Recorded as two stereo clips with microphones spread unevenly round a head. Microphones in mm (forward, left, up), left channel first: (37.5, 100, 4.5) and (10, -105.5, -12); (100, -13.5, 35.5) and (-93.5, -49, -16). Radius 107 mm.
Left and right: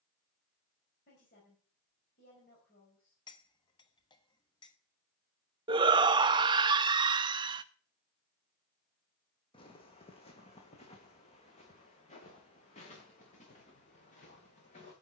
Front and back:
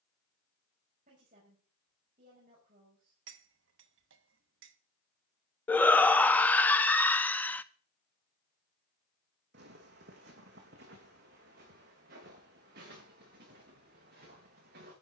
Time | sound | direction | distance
1.1 | a woman speaking | 135° left | 4.5 m
3.3 | cutlery clinking | 155° left | 0.9 m
5.7 | a shout | 95° right | 0.6 m
9.5 | footsteps | 145° left | 2 m